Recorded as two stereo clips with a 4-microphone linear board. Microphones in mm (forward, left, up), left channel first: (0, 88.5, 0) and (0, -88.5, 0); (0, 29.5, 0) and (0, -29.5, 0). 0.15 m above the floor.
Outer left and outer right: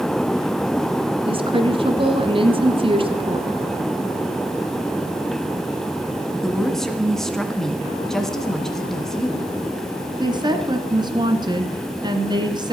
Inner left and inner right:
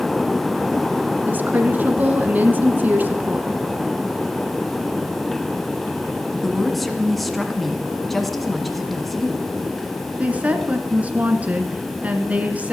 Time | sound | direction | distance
1.3 | a woman speaking | 30° right (ahead or behind) | 1.5 m
6.4 | a woman speaking | centre (ahead or behind) | 1.7 m
10.2 | a woman speaking | 25° right (ahead or behind) | 1.7 m